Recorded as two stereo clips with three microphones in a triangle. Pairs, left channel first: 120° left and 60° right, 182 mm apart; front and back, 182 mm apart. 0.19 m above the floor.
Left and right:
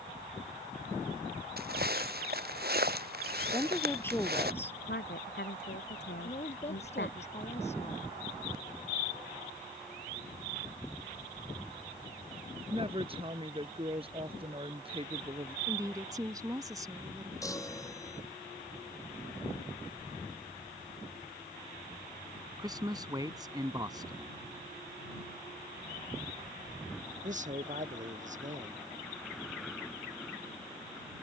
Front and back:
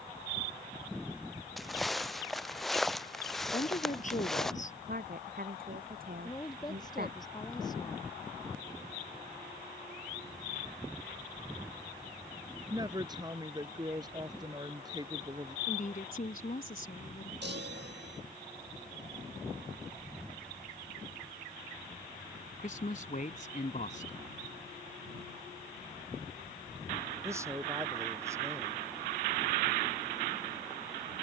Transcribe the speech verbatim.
Individuals. Margaret, heading towards the camp. Hold that still, just following Sierra. Never tell me that girls often are incapable of... Indeed, it seems necessary that... Christmas waits in Boston. This hope, I believe, is vain.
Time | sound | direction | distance
1.6 | footsteps | 90° right | ?
3.5 | a woman speaking | 45° left | ?
4.9 | a woman speaking | 145° left | ?
6.2 | a woman speaking | 65° left | ?
12.7 | a woman speaking | 115° right | ?
15.7 | a woman speaking | 5° left | ?
17.4 | a chime | 170° right | ?
22.6 | a man speaking | straight ahead | ?
27.2 | a man speaking | 105° right | ?